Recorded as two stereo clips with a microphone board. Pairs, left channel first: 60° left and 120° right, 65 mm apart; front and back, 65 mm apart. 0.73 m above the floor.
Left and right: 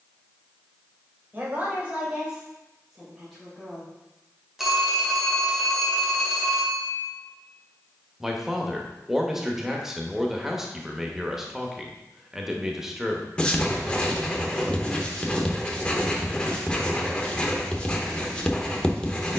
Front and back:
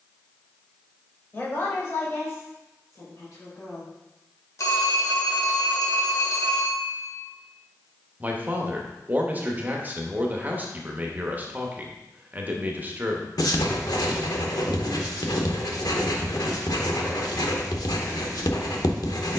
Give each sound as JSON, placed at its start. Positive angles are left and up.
{"t": 1.3, "sound": "a woman speaking", "azimuth_deg": -55, "distance_m": 3.0}
{"t": 4.6, "sound": "a phone ringing", "azimuth_deg": -35, "distance_m": 1.5}
{"t": 8.2, "sound": "a man speaking", "azimuth_deg": 165, "distance_m": 0.9}
{"t": 13.4, "sound": "writing", "azimuth_deg": -15, "distance_m": 0.9}